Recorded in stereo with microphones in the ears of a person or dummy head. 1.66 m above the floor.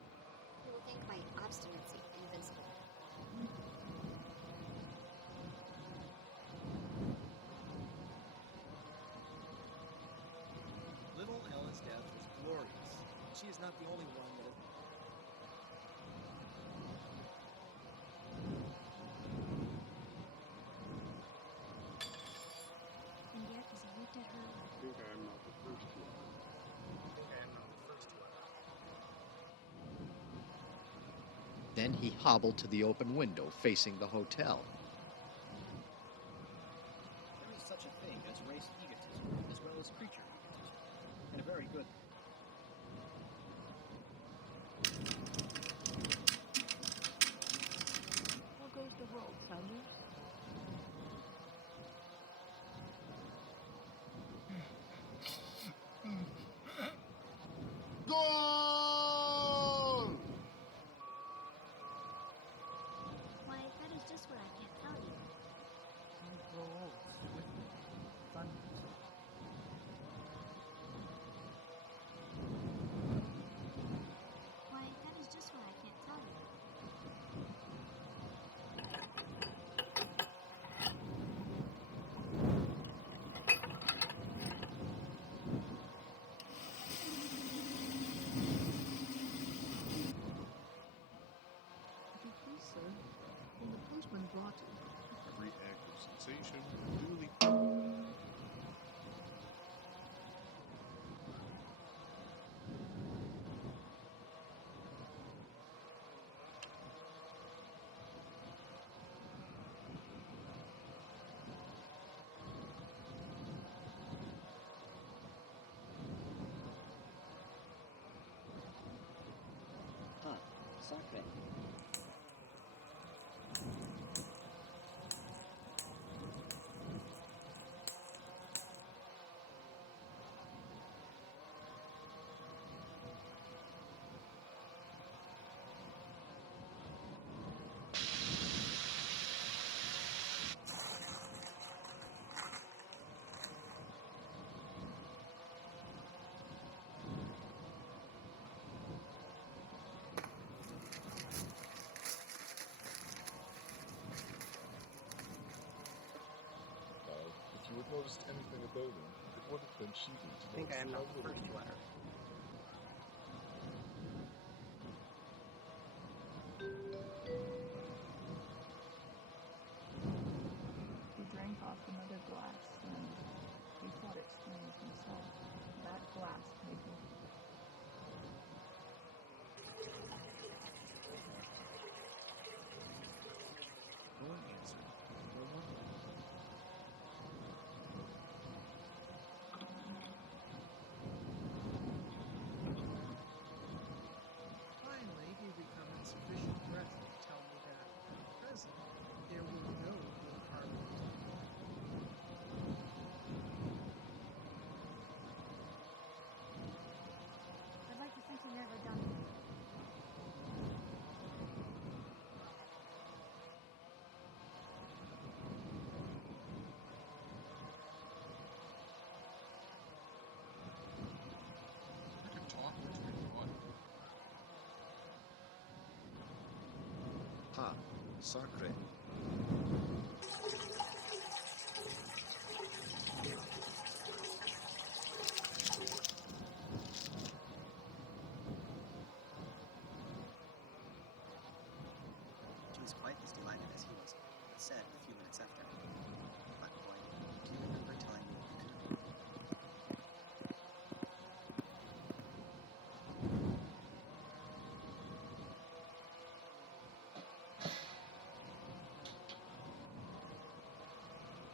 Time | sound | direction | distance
0.6 | a woman speaking | 70° right (ahead or behind) | ?
3.3 | a whoosh | 60° right (ahead or behind) | ?
11.1 | a man speaking | 60° right (ahead or behind) | ?
22.0 | cutlery clinking | 5° right (ahead or behind) | ?
23.3 | a woman speaking | 55° left (ahead or behind) | ?
24.8 | a man speaking | 5° left (ahead or behind) | ?
27.1 | a man speaking | 85° right | ?
31.8 | a man speaking | 50° left (ahead or behind) | ?
37.4 | a man speaking | 45° left (ahead or behind) | ?
44.8 | typing on a keyboard | 60° right (ahead or behind) | ?
48.6 | a woman speaking | 10° left (ahead or behind) | ?
54.5 | crying | 5° left (ahead or behind) | ?
58.1 | a shout | 20° left (ahead or behind) | ?
61.0 | a siren | 10° right (ahead or behind) | ?
63.5 | a woman speaking | 70° left (ahead or behind) | ?
66.2 | a man speaking | 15° right (ahead or behind) | ?
74.7 | a woman speaking | 85° right | ?
78.8 | dishes clattering | 15° left (ahead or behind) | ?
86.4 | sawing | 45° left (ahead or behind) | ?
92.1 | a woman speaking | 85° right | ?
95.2 | a man speaking | 65° left (ahead or behind) | ?
97.4 | a snare drum | 50° right (ahead or behind) | ?
106.6 | a clap | 45° right (ahead or behind) | ?
120.2 | a man speaking | 45° left (ahead or behind) | ?
121.8 | a pop | 10° left (ahead or behind) | ?
137.9 | a hiss | 70° right (ahead or behind) | ?
140.7 | tearing paper | 15° right (ahead or behind) | ?
150.2 | tearing paper | 55° right (ahead or behind) | ?
157.1 | a man speaking | 30° left (ahead or behind) | ?
160.5 | a man speaking | 15° right (ahead or behind) | ?
166.6 | a doorbell | 5° left (ahead or behind) | ?
171.2 | a woman speaking | 20° right (ahead or behind) | ?
179.6 | dripping | 10° right (ahead or behind) | ?
184.2 | a man speaking | 75° right (ahead or behind) | ?
189.4 | a drawer | 10° left (ahead or behind) | ?
194.8 | a woman speaking | 60° right (ahead or behind) | ?
207.9 | a woman speaking | 20° right (ahead or behind) | ?
222.2 | a man speaking | 65° right (ahead or behind) | ?
227.5 | a man speaking | 75° left (ahead or behind) | ?
230.2 | dripping | 20° left (ahead or behind) | ?
235.0 | crumpling | 70° left (ahead or behind) | ?
242.7 | a man speaking | 80° right | ?
248.8 | tapping | 10° right (ahead or behind) | ?
257.1 | a cupboard door | 30° right (ahead or behind) | ?